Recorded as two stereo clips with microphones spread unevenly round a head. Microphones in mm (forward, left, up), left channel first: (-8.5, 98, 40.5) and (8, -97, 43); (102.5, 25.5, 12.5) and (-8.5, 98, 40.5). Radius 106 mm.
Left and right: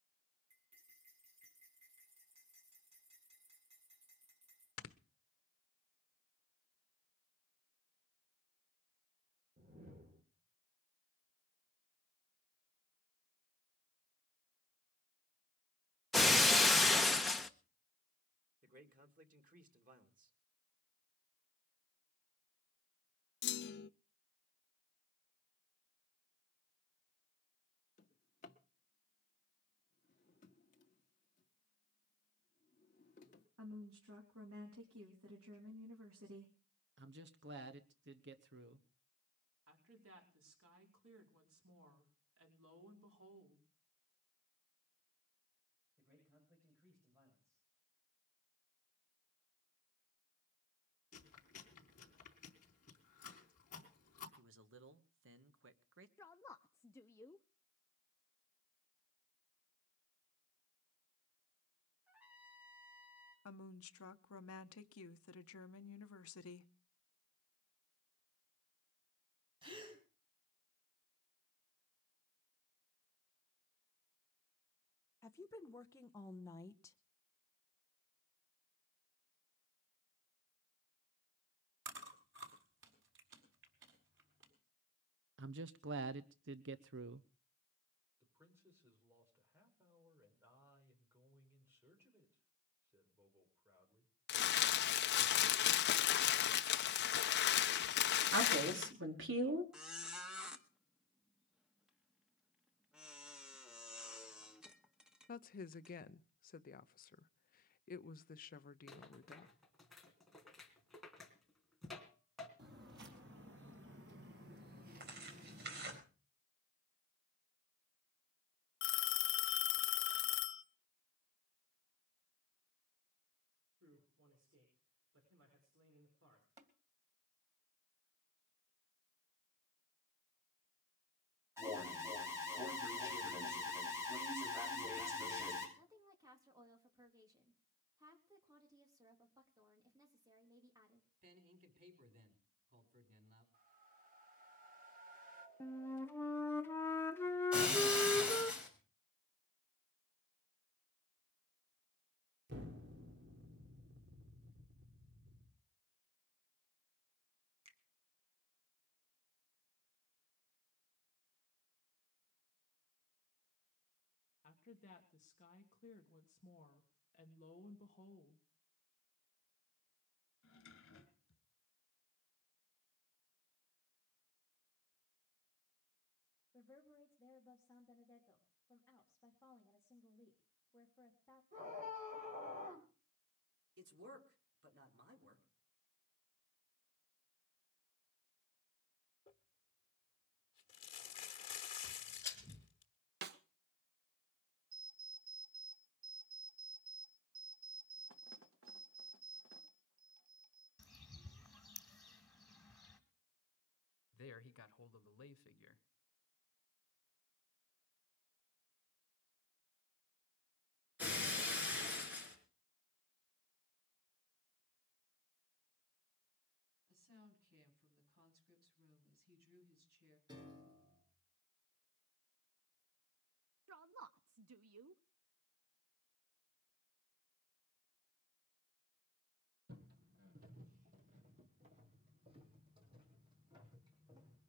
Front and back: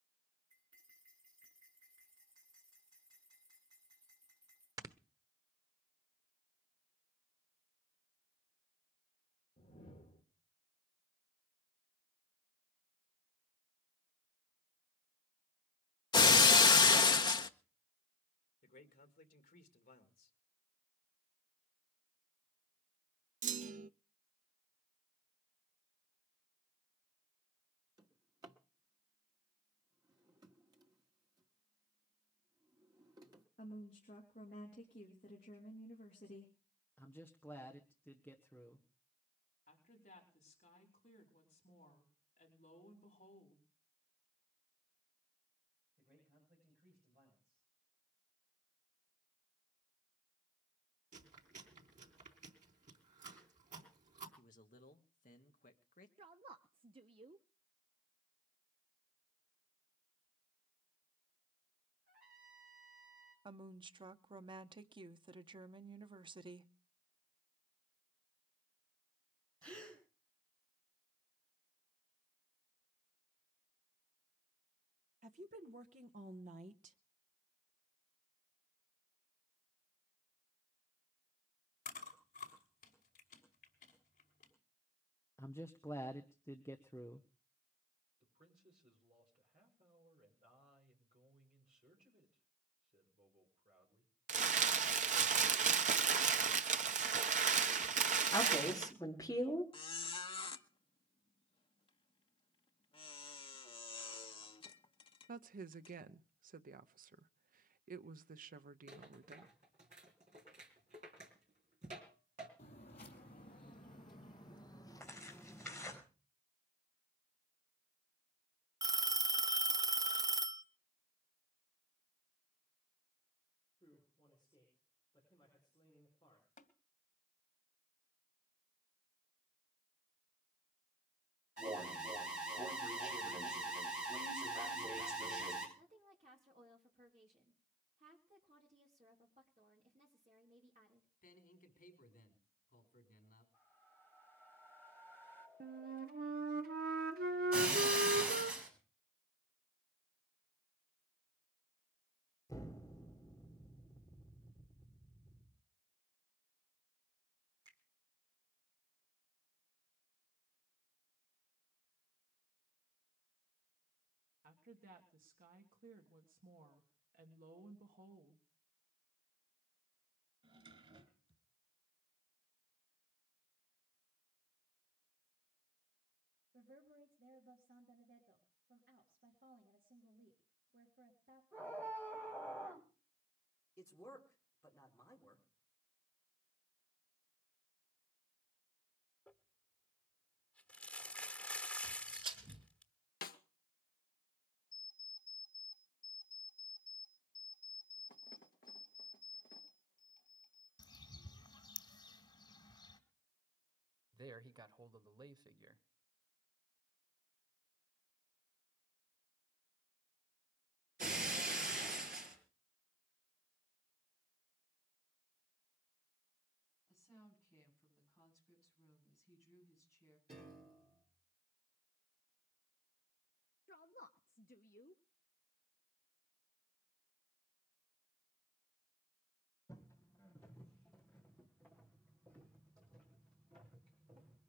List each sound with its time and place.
0.5 s cutlery clinking: 145° right, 9 m
4.8 s snoring: 85° left, 1.0 m
9.6 s a whoosh: 55° right, 1.6 m
16.1 s breaking glass: straight ahead, 0.7 m
18.6 s a man speaking: 35° right, 2 m
23.4 s a clunk: 130° left, 0.5 m
28.0 s a drawer: 130° left, 1.3 m
33.6 s a woman speaking: 75° right, 3 m
37.0 s a man speaking: 115° right, 1.1 m
39.7 s a woman speaking: 75° right, 5 m
46.0 s a man speaking: 160° right, 8 m
51.1 s chewing: 145° left, 4 m
54.4 s a man speaking: 65° right, 1.3 m
56.2 s a woman speaking: 170° left, 0.5 m
62.1 s a trumpet: 165° right, 3 m
63.5 s a woman speaking: 105° left, 1.0 m
69.6 s a gasp: 150° right, 4 m
75.2 s a woman speaking: 170° left, 1.1 m
81.8 s chewing: 60° right, 5.5 m
85.4 s a man speaking: 110° right, 0.6 m
88.2 s a man speaking: 165° right, 6 m
94.3 s crumpling: 130° left, 1.0 m
98.3 s a woman speaking: 110° right, 4 m
99.7 s a squeak: 5° right, 0.9 m
105.3 s a woman speaking: 140° left, 0.8 m
108.9 s a rattle: 175° right, 3.5 m
112.6 s footsteps: 55° right, 3 m; by 116.0 s 135° right, 2.5 m
115.0 s tearing paper: 120° right, 5 m
118.8 s a phone ringing: 105° left, 0.8 m
123.8 s a man speaking: 105° right, 6 m
126.6 s tapping: 30° right, 2.5 m
131.6 s an alarm: 160° right, 9 m
135.8 s a woman speaking: 155° right, 3.5 m
141.2 s a man speaking: 40° right, 5 m
143.5 s a whoosh: 130° right, 2 m
145.6 s a flute: 175° left, 1.1 m
147.5 s breaking glass: 170° right, 6 m
152.5 s an explosion: 115° right, 2.5 m
157.7 s a finger snap: 145° right, 1.7 m
164.4 s a woman speaking: 150° left, 1.9 m
170.4 s a drawer: 115° left, 3 m
176.5 s a woman speaking: 170° left, 3 m
181.5 s a scream: 135° right, 8 m
183.8 s a man speaking: 115° right, 4 m
189.3 s crumpling: 60° left, 1.4 m
191.8 s footsteps: 170° left, 2 m
193.2 s a snare drum: 50° right, 1.0 m
194.7 s an alarm clock: 75° right, 1.4 m
200.8 s a bird: 5° left, 1.7 m
204.1 s a man speaking: 90° left, 1.2 m
211.0 s breaking glass: 165° right, 5.5 m
216.9 s a woman speaking: 125° right, 10 m
220.3 s a piano: 155° right, 8.5 m
223.7 s a woman speaking: 80° right, 0.5 m
229.7 s footsteps: 110° right, 2.5 m; by 234.5 s 155° right, 4.5 m